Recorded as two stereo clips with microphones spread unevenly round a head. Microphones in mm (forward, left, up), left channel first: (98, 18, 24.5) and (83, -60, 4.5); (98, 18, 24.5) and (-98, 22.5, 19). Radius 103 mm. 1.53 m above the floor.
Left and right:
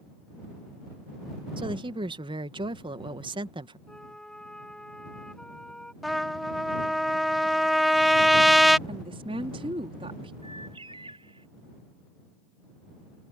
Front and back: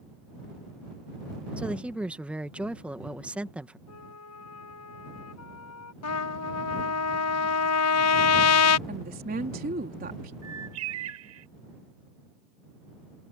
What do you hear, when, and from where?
1.6 s a woman speaking: 95° right
3.9 s a flute: straight ahead
6.0 s a trumpet: 5° right
8.9 s a woman speaking: 130° right
10.4 s a bird: 165° right